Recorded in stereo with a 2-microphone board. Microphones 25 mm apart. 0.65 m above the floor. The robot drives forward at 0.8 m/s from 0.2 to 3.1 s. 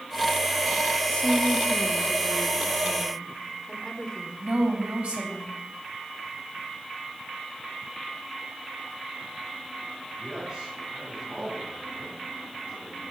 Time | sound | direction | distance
1.1 | a woman speaking | 45° left (ahead or behind) | 1.0 m
4.4 | a woman speaking | 65° right (ahead or behind) | 4 m
10.2 | a man speaking | 20° right (ahead or behind) | 5.5 m